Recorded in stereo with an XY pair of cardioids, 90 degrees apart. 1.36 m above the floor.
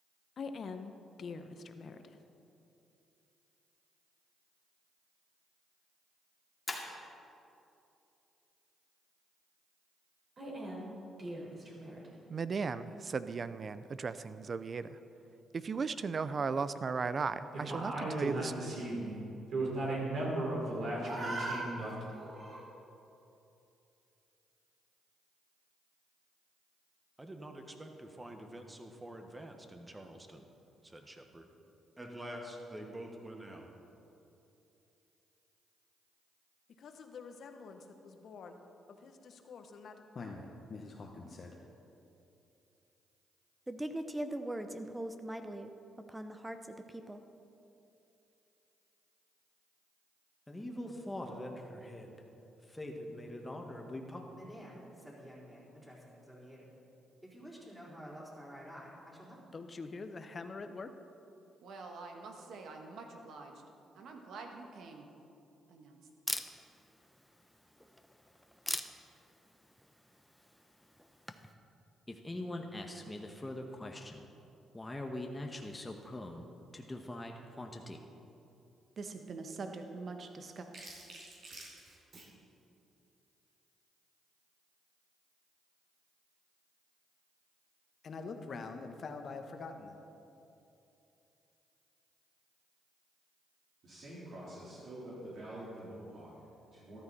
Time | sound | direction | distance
0.4 | a woman speaking | 55° left | 0.9 m
6.7 | breaking glass | 25° left | 2 m
10.4 | a woman speaking | 35° right | 5 m
12.3 | a man speaking | 40° right | 0.5 m
17.5 | a man speaking | 60° right | 4.5 m
21.0 | a cat meowing | 45° right | 4.5 m
27.2 | a man speaking | 15° right | 1.4 m
32.0 | a man speaking | 15° right | 2 m
36.7 | a woman speaking | 65° left | 1.2 m
40.1 | a man speaking | 50° left | 1.2 m
43.7 | a woman speaking | 5° right | 0.8 m
50.5 | a man speaking | 20° left | 1.8 m
54.3 | a man speaking | 5° right | 4.5 m
59.5 | a man speaking | 40° left | 0.8 m
61.6 | a woman speaking | 70° right | 1.7 m
66.3 | a camera shutter | 5° left | 0.7 m
72.1 | a man speaking | 20° left | 1.0 m
79.0 | a woman speaking | 45° right | 1.2 m
80.7 | chewing | 55° right | 4.5 m
82.1 | a clunk | 40° right | 2.5 m
88.0 | a man speaking | 55° left | 1.3 m
93.8 | a man speaking | 60° right | 3.5 m